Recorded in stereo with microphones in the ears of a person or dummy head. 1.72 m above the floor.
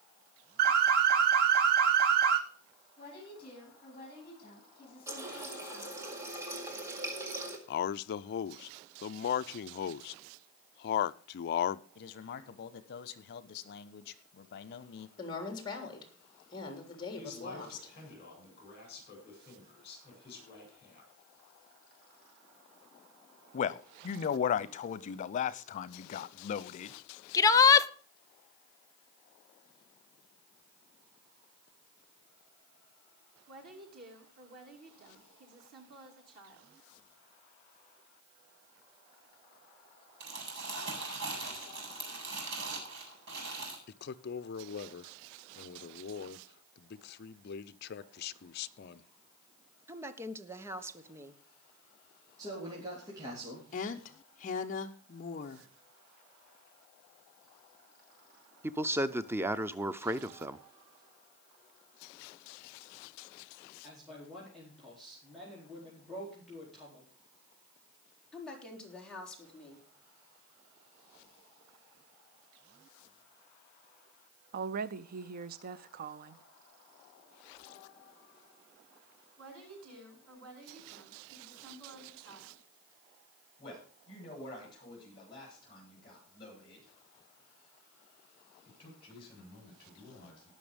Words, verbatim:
What did he do or what did he don't? He's a simple. Ours the host, the marching host. Hark to our... It is remarkable that those who held this language were by no means... The Normans rallied, and the day was lost. His life depended on the grasp of the fingers of his right hand. Well, you know what I told you the last time you got loaded. Get off! Whether you do or whether you don't, he's as simple as a child. He clicked over a lever, and with a roar, the big three-bladed tractor screw spun. Come back into the house with me. So when it got to the castle... Aunt Hannah Moore. People said that the adders were afraid of them. As by one impulse, men and women broke into a tumult. Come back into the house with me. Already he hears death calling. Whether you do or whether you don't, he's as simple as a child. Well, you know what I told you the last time you got loaded. It took Jason a moment to realize that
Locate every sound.
0.6 s an alarm: 50° right (ahead or behind), 1.1 m
3.0 s a woman speaking: 30° left (ahead or behind), 9 m
5.1 s a running tap: 20° right (ahead or behind), 1.8 m
7.7 s a man speaking: 60° left (ahead or behind), 0.6 m
11.9 s a man speaking: 65° left (ahead or behind), 1.1 m
15.2 s a woman speaking: 25° left (ahead or behind), 3.5 m
17.2 s a man speaking: 35° left (ahead or behind), 8 m
23.5 s a man speaking: 45° left (ahead or behind), 0.7 m
27.3 s a shout: 20° left (ahead or behind), 0.7 m
33.5 s a woman speaking: 50° right (ahead or behind), 2.5 m
40.2 s crumpling: 75° right (ahead or behind), 6 m
43.9 s a man speaking: 60° left (ahead or behind), 0.8 m
49.9 s a woman speaking: 15° right (ahead or behind), 1.2 m
52.4 s a man speaking: 25° right (ahead or behind), 3.5 m
53.7 s a woman speaking: 45° left (ahead or behind), 0.9 m
58.6 s a man speaking: 10° right (ahead or behind), 0.6 m
63.8 s a man speaking: centre (ahead or behind), 4 m
68.3 s a woman speaking: 5° left (ahead or behind), 3.5 m
74.5 s a woman speaking: 45° right (ahead or behind), 0.6 m
79.4 s a woman speaking: 75° right (ahead or behind), 8.5 m
83.6 s a man speaking: 25° left (ahead or behind), 9.5 m
88.7 s a man speaking: 30° left (ahead or behind), 10 m